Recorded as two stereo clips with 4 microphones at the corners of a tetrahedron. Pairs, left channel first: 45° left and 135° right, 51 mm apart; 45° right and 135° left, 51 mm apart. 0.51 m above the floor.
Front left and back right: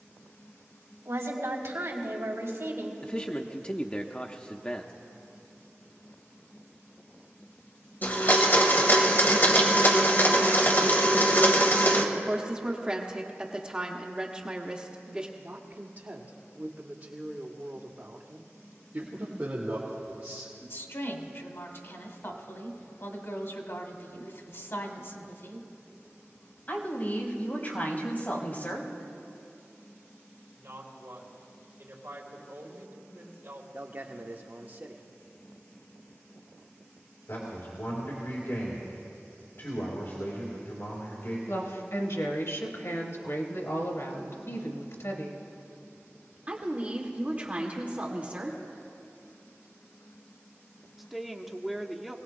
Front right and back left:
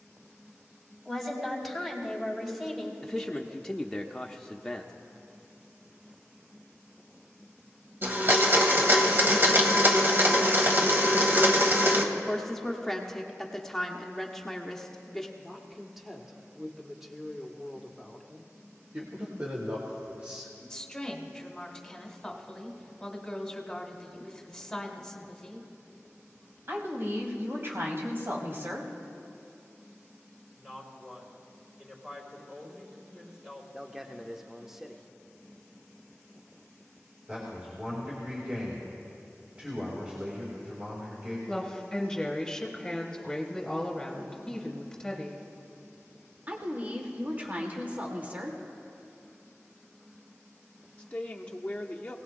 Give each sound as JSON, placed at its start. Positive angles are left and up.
{"t": 1.1, "sound": "a woman speaking", "azimuth_deg": -135, "distance_m": 3.0}
{"t": 3.0, "sound": "a man speaking", "azimuth_deg": 20, "distance_m": 0.7}
{"t": 8.0, "sound": "a blender", "azimuth_deg": 90, "distance_m": 1.5}
{"t": 12.2, "sound": "a woman speaking", "azimuth_deg": -110, "distance_m": 1.2}
{"t": 15.4, "sound": "a woman speaking", "azimuth_deg": -145, "distance_m": 1.6}
{"t": 18.9, "sound": "a man speaking", "azimuth_deg": -175, "distance_m": 1.7}
{"t": 20.6, "sound": "a woman speaking", "azimuth_deg": 35, "distance_m": 1.9}
{"t": 26.7, "sound": "a woman speaking", "azimuth_deg": 95, "distance_m": 4.0}
{"t": 30.6, "sound": "a woman speaking", "azimuth_deg": -150, "distance_m": 3.5}
{"t": 33.7, "sound": "a man speaking", "azimuth_deg": -145, "distance_m": 0.9}
{"t": 37.3, "sound": "a man speaking", "azimuth_deg": 70, "distance_m": 3.0}
{"t": 41.5, "sound": "a woman speaking", "azimuth_deg": 35, "distance_m": 2.0}
{"t": 46.5, "sound": "a woman speaking", "azimuth_deg": 180, "distance_m": 1.5}
{"t": 51.0, "sound": "a woman speaking", "azimuth_deg": -55, "distance_m": 0.7}